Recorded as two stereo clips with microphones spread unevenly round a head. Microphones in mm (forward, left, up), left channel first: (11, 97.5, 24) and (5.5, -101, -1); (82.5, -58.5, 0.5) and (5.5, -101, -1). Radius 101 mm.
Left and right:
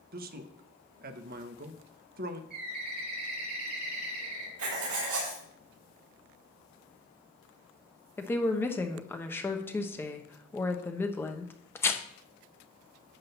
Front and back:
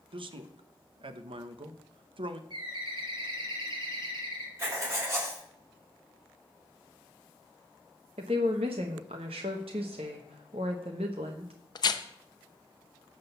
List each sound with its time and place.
0.1 s a man speaking: 140° right, 0.9 m
2.5 s a bird: 135° right, 2.5 m
4.6 s writing: 95° right, 4 m
8.2 s a woman speaking: 165° left, 1.0 m
11.8 s tearing paper: 20° left, 0.7 m